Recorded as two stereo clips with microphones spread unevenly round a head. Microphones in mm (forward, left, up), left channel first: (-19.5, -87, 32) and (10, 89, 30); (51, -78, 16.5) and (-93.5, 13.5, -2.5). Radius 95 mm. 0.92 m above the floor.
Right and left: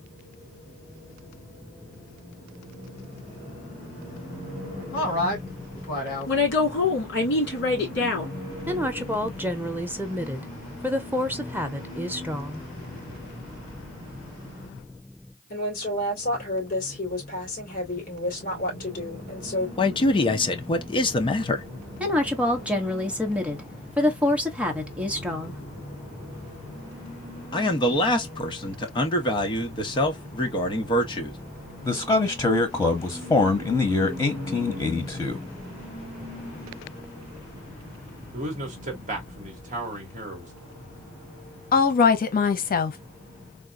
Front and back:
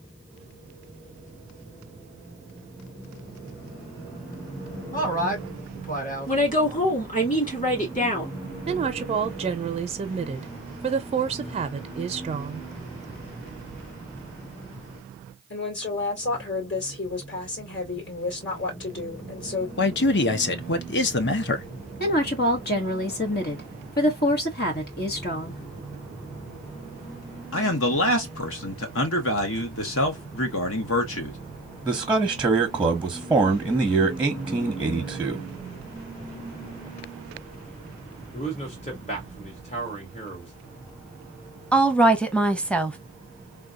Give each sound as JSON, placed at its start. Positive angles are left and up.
{"t": 4.9, "sound": "a man speaking", "azimuth_deg": -75, "distance_m": 2.0}
{"t": 6.3, "sound": "a woman speaking", "azimuth_deg": -80, "distance_m": 2.5}
{"t": 8.7, "sound": "a woman speaking", "azimuth_deg": 155, "distance_m": 0.6}
{"t": 15.5, "sound": "a woman speaking", "azimuth_deg": -55, "distance_m": 2.5}
{"t": 19.8, "sound": "a man speaking", "azimuth_deg": -40, "distance_m": 0.6}
{"t": 22.0, "sound": "a woman speaking", "azimuth_deg": 0, "distance_m": 1.1}
{"t": 27.5, "sound": "a man speaking", "azimuth_deg": -35, "distance_m": 1.1}
{"t": 31.9, "sound": "a man speaking", "azimuth_deg": -150, "distance_m": 0.9}
{"t": 38.3, "sound": "a man speaking", "azimuth_deg": 30, "distance_m": 1.1}
{"t": 41.7, "sound": "a woman speaking", "azimuth_deg": -120, "distance_m": 0.8}